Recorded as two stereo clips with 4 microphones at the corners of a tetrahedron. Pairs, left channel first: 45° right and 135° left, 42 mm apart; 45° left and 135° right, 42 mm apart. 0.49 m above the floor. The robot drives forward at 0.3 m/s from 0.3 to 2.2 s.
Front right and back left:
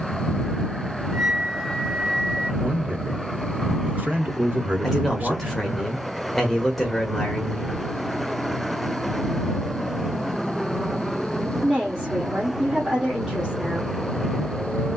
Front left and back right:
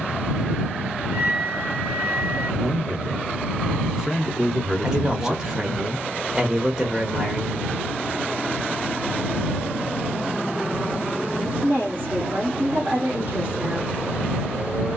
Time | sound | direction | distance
1.1 | a flute | 130° right | 1.1 m
2.6 | a man speaking | 155° left | 1.1 m
4.8 | a man speaking | 120° right | 1.2 m
11.6 | a woman speaking | 155° right | 1.5 m